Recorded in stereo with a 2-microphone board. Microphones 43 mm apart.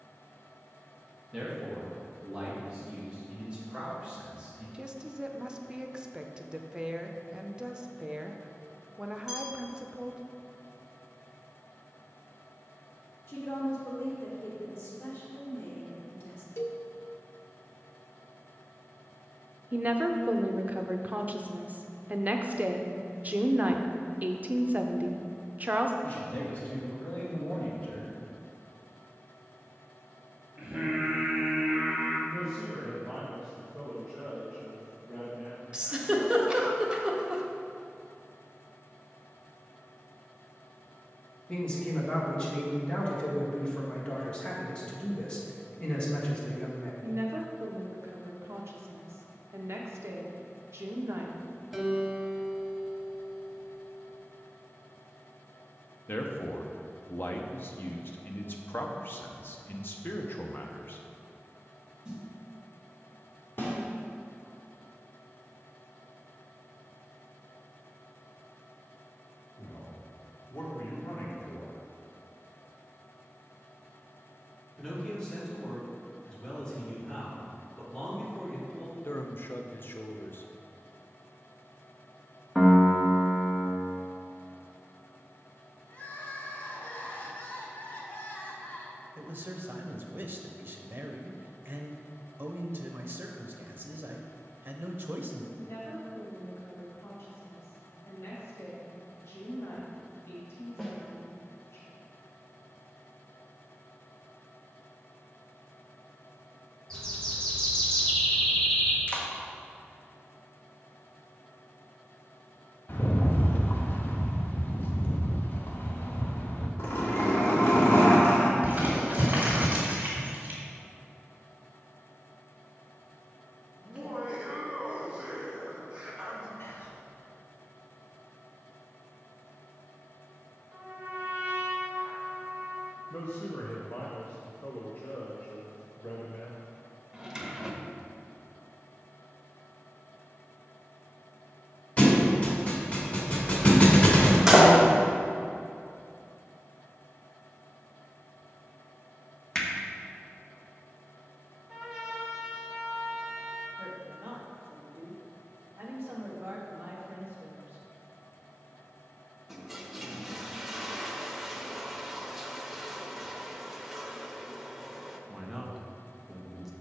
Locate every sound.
1.3 s a man speaking: 10° right (ahead or behind), 1.4 m; by 4.6 s 15° right (ahead or behind), 4 m
4.7 s a woman speaking: 20° right (ahead or behind), 0.5 m
9.3 s a bell: 20° right (ahead or behind), 2.5 m
13.3 s a woman speaking: 85° left, 1.1 m
16.6 s a cowbell: 75° left (ahead or behind), 0.6 m
19.7 s a woman speaking: 35° right (ahead or behind), 0.5 m
26.0 s a man speaking: 45° left (ahead or behind), 2 m
30.6 s singing: 35° right (ahead or behind), 1.8 m
32.3 s a man speaking: 5° right (ahead or behind), 1.8 m
35.7 s a giggle: 20° right (ahead or behind), 0.9 m
41.5 s a man speaking: 20° left (ahead or behind), 1.7 m
47.0 s a woman speaking: 85° right, 0.9 m
51.7 s a guitar: centre (ahead or behind), 1.0 m
56.1 s a man speaking: 50° left (ahead or behind), 0.7 m
62.0 s a snare drum: 25° right (ahead or behind), 1.5 m
63.6 s a snare drum: 50° left (ahead or behind), 2.5 m
69.6 s a man speaking: 70° left (ahead or behind), 1.8 m
74.8 s a man speaking: 15° left (ahead or behind), 2.5 m
79.0 s a man speaking: 60° left (ahead or behind), 0.6 m
82.5 s a piano: 5° right (ahead or behind), 1.2 m
85.9 s crying: 45° left (ahead or behind), 1.4 m
89.2 s a man speaking: 50° right (ahead or behind), 0.7 m
95.5 s a woman speaking: 90° left, 2 m
100.8 s a snare drum: centre (ahead or behind), 1.4 m
106.9 s a bird: 15° left (ahead or behind), 1.6 m
109.1 s a clap: 25° left (ahead or behind), 1.0 m
112.9 s a rattle: 50° left (ahead or behind), 0.7 m
116.8 s a zipper: 65° left (ahead or behind), 2.5 m
118.6 s crumpling: 50° right (ahead or behind), 2 m
123.8 s laughter: 30° right (ahead or behind), 2 m
126.6 s whispering: 70° left (ahead or behind), 1.4 m
130.7 s a trumpet: 50° right (ahead or behind), 2 m
133.1 s a man speaking: 70° left (ahead or behind), 1.0 m
137.1 s a drawer: 15° right (ahead or behind), 0.8 m
142.0 s a thud: 30° left (ahead or behind), 1.4 m
144.5 s a door slam: 15° right (ahead or behind), 1.1 m
149.6 s hammering: 15° left (ahead or behind), 1.0 m
151.7 s a trumpet: 10° right (ahead or behind), 1.6 m
153.8 s a woman speaking: 55° right (ahead or behind), 1.3 m
159.5 s a toilet flushing: 5° right (ahead or behind), 0.7 m
165.3 s a man speaking: 10° right (ahead or behind), 1.1 m